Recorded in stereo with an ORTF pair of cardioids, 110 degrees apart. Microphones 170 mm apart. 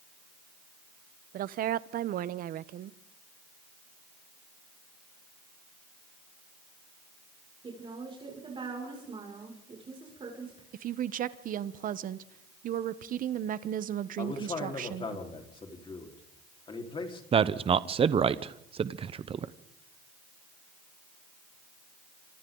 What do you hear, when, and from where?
1.3 s a woman speaking: 55° right, 0.8 m
7.6 s a woman speaking: 30° right, 6 m
10.7 s a woman speaking: 55° right, 1.0 m
14.2 s a man speaking: 30° left, 4.5 m
17.3 s a man speaking: 35° right, 0.8 m